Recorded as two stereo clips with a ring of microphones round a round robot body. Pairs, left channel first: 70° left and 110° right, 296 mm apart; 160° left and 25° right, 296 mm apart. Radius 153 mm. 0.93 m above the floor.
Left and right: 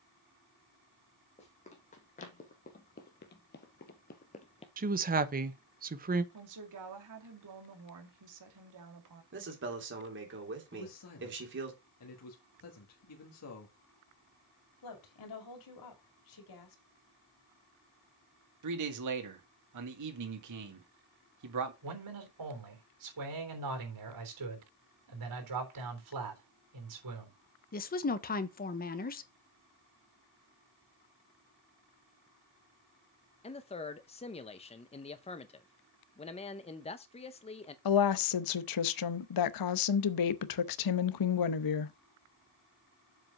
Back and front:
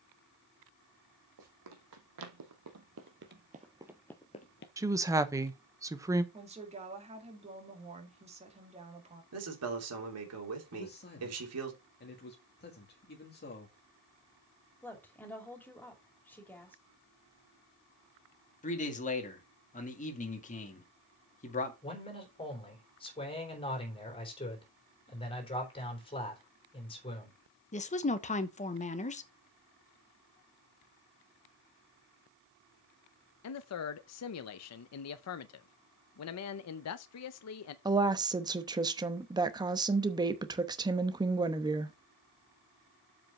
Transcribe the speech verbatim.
She was happy. Supreme. When Sir Galahad had blown the horn, he set him down upon... Missus Belosoma may go with me, if she feels... And it was pleasant, even so. Float, and I'll hold you up, she gasped. Three days later, on the evening you came, he brought... One minute only, swaying and nodding there I stood, and then I dropped down flat, in swoon. This was no time for manners. And the third, simulation, in the affirmative. When a man industriously and... Alas, said Sir Tristram, that caused some debate betwixt him and Queen Guinevere.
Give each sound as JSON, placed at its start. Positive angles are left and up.
{"t": 1.4, "sound": "running footsteps", "azimuth_deg": 0, "distance_m": 3.0}
{"t": 4.8, "sound": "a woman speaking", "azimuth_deg": -90, "distance_m": 0.9}
{"t": 6.3, "sound": "a woman speaking", "azimuth_deg": -90, "distance_m": 2.5}
{"t": 9.3, "sound": "a man speaking", "azimuth_deg": -60, "distance_m": 3.0}
{"t": 10.7, "sound": "a man speaking", "azimuth_deg": 100, "distance_m": 1.7}
{"t": 14.8, "sound": "a woman speaking", "azimuth_deg": 75, "distance_m": 3.0}
{"t": 18.6, "sound": "a man speaking", "azimuth_deg": -135, "distance_m": 1.9}
{"t": 21.8, "sound": "a man speaking", "azimuth_deg": -130, "distance_m": 3.5}
{"t": 27.7, "sound": "a woman speaking", "azimuth_deg": 105, "distance_m": 0.9}
{"t": 33.4, "sound": "a man speaking", "azimuth_deg": 135, "distance_m": 0.6}
{"t": 37.9, "sound": "a woman speaking", "azimuth_deg": 55, "distance_m": 0.8}